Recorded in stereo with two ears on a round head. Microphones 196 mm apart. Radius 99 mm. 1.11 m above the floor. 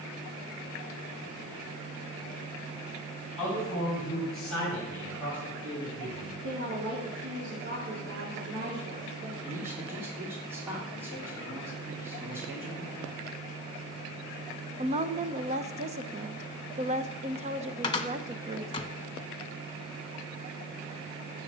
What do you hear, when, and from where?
3.4 s a man speaking: centre (ahead or behind), 8.5 m; by 6.3 s 10° left (ahead or behind), 5.5 m
6.4 s a woman speaking: 65° right (ahead or behind), 3.5 m
9.4 s a man speaking: 10° right (ahead or behind), 3.5 m
14.8 s a woman speaking: 30° right (ahead or behind), 0.9 m
17.8 s a cupboard door: 25° left (ahead or behind), 1.1 m